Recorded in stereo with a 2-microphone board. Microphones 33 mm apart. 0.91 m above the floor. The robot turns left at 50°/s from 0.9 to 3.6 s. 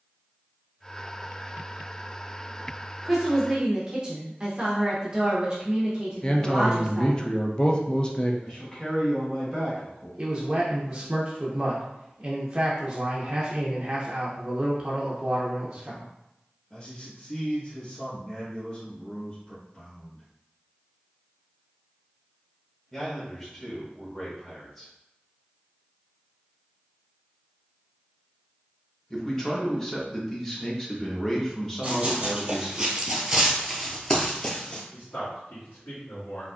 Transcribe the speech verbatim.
Crystal was leaving the kitchen. I saw her at the door, which communicated with the Anton lodger's and side. Dmitri are both most I anxious. shall carry you on my back, uncle. It was wet and besmirched with mud, and in fact was lying half in and half out of a little puddle of water when it was found. As he succeeds, his somnambulism grows profound. The islanders, too, were great pirates. If we try to accept that these snakes had been raised from some other part of this... He stopped. He could speak no more.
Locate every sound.
3.0 s a woman speaking: 5° right (ahead or behind), 0.9 m; by 7.2 s 25° right (ahead or behind), 0.9 m
6.2 s a man speaking: 25° left (ahead or behind), 0.6 m
8.4 s a man speaking: 15° left (ahead or behind), 1.2 m
10.2 s a man speaking: 20° right (ahead or behind), 0.7 m
16.7 s a man speaking: 15° left (ahead or behind), 1.4 m
22.9 s a man speaking: 10° left (ahead or behind), 1.3 m
29.1 s a man speaking: 15° left (ahead or behind), 1.1 m
31.8 s running footsteps: 30° right (ahead or behind), 1.4 m; by 34.8 s 20° left (ahead or behind), 1.0 m
34.9 s a man speaking: 65° left (ahead or behind), 1.6 m